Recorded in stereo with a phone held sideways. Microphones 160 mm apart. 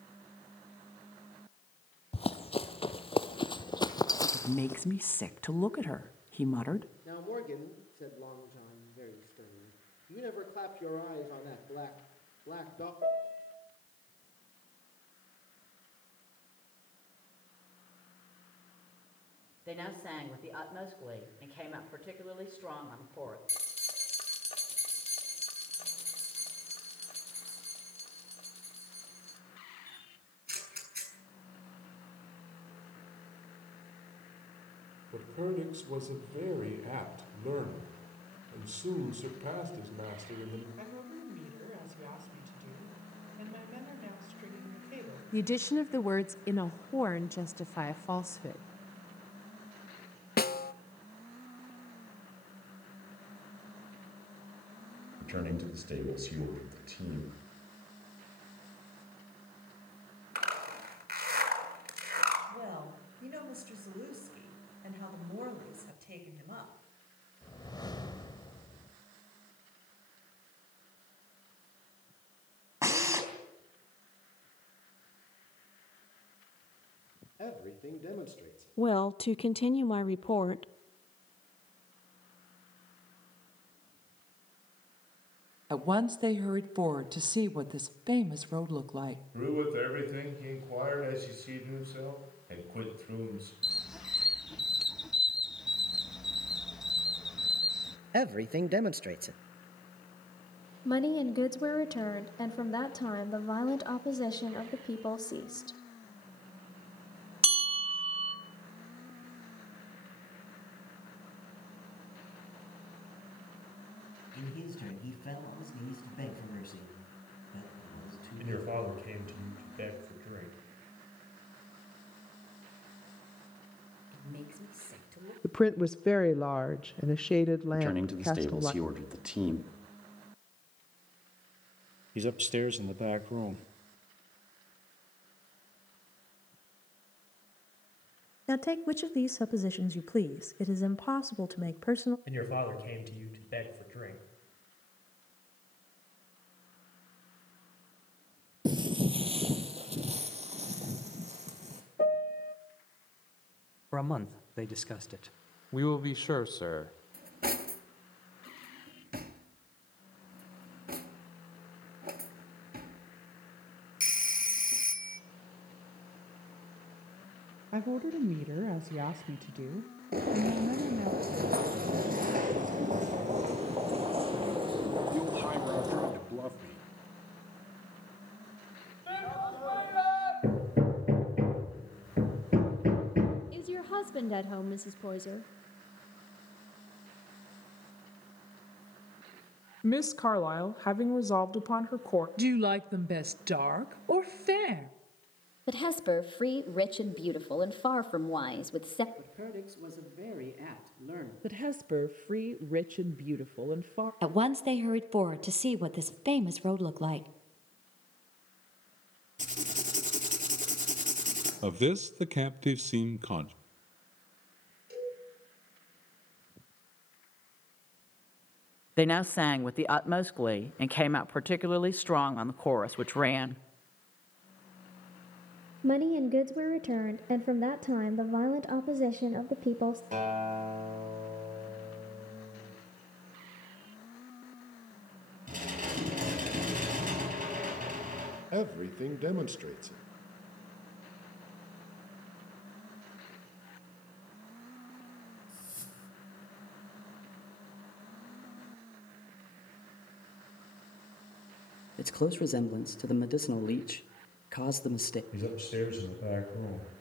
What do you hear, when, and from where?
2.1 s running footsteps: 35° left (ahead or behind), 1.6 m; by 4.8 s 15° left (ahead or behind), 1.6 m
4.3 s a woman speaking: 10° left (ahead or behind), 1.3 m
7.0 s a man speaking: 70° left (ahead or behind), 4 m
13.0 s a piano: 65° right (ahead or behind), 3 m
19.7 s a woman speaking: 10° right (ahead or behind), 4.5 m
23.5 s keys jangling: 40° left (ahead or behind), 2.5 m
29.9 s a camera shutter: 75° right (ahead or behind), 7.5 m
35.1 s a man speaking: 50° right (ahead or behind), 5 m
40.8 s a woman speaking: 50° right (ahead or behind), 6 m
45.3 s a woman speaking: 15° left (ahead or behind), 0.6 m
50.4 s a snare drum: 70° left (ahead or behind), 0.8 m
55.2 s a man speaking: 80° right, 5 m
60.4 s a zipper: 80° right, 4.5 m
62.5 s a woman speaking: 70° right (ahead or behind), 6.5 m
67.4 s a whoosh: 25° left (ahead or behind), 2.5 m
72.8 s a drill: 15° right (ahead or behind), 4 m
77.4 s a man speaking: 55° left (ahead or behind), 2.5 m
78.8 s a woman speaking: 35° left (ahead or behind), 0.6 m
85.7 s a woman speaking: 30° right (ahead or behind), 1.6 m
89.3 s a man speaking: 75° right (ahead or behind), 7.5 m
93.6 s a squeak: 5° right (ahead or behind), 0.8 m
98.1 s a man speaking: 70° right (ahead or behind), 0.6 m
100.8 s a woman speaking: 25° left (ahead or behind), 2 m
107.4 s a bell: 35° right (ahead or behind), 1.6 m
114.3 s a man speaking: 65° left (ahead or behind), 6.5 m
118.4 s a man speaking: 60° right (ahead or behind), 4.5 m
124.1 s a woman speaking: 65° right (ahead or behind), 5 m
125.4 s a woman speaking: 5° left (ahead or behind), 0.5 m
127.7 s a man speaking: 5° right (ahead or behind), 2.5 m
132.2 s a man speaking: 50° right (ahead or behind), 1.1 m
138.5 s a woman speaking: 15° left (ahead or behind), 1.0 m
142.3 s a man speaking: 80° left, 6 m
148.7 s footsteps: 25° right (ahead or behind), 1.5 m; by 151.8 s 45° right (ahead or behind), 4.5 m
152.0 s a piano: 70° left (ahead or behind), 0.9 m
153.9 s a man speaking: 5° left (ahead or behind), 1.1 m
155.7 s a man speaking: 25° left (ahead or behind), 1.0 m
157.1 s cutlery clinking: 65° right (ahead or behind), 1.2 m
164.0 s a phone ringing: 55° left (ahead or behind), 1.1 m
167.7 s a woman speaking: 55° right (ahead or behind), 1.0 m
170.1 s footsteps: 70° right (ahead or behind), 3.5 m; by 176.1 s 20° right (ahead or behind), 6 m
175.1 s a man speaking: 15° right (ahead or behind), 2.5 m
179.1 s a shout: 30° left (ahead or behind), 6 m
180.4 s hammering: 60° right (ahead or behind), 7.5 m
183.5 s a woman speaking: 35° left (ahead or behind), 0.9 m
189.8 s a woman speaking: 20° left (ahead or behind), 1.1 m
192.4 s a woman speaking: 80° right, 0.8 m
195.7 s a woman speaking: 30° left (ahead or behind), 1.5 m
199.2 s a man speaking: 80° right, 3 m
201.4 s a woman speaking: 55° right (ahead or behind), 0.6 m
204.2 s a woman speaking: 40° right (ahead or behind), 1.4 m
209.4 s writing: 50° right (ahead or behind), 3 m
211.6 s a man speaking: 45° right (ahead or behind), 0.7 m
214.9 s a cowbell: 85° right, 7.5 m
219.0 s a woman speaking: 10° left (ahead or behind), 0.6 m
225.8 s a woman speaking: 55° right (ahead or behind), 0.9 m
230.1 s a guitar: 55° right (ahead or behind), 4.5 m
235.5 s dishes clattering: 55° right (ahead or behind), 6.5 m
238.5 s a man speaking: 50° right (ahead or behind), 1.5 m
245.5 s a whoosh: 60° left (ahead or behind), 3.5 m
252.0 s a man speaking: 65° left (ahead or behind), 1.3 m
255.3 s a man speaking: 85° left, 5.5 m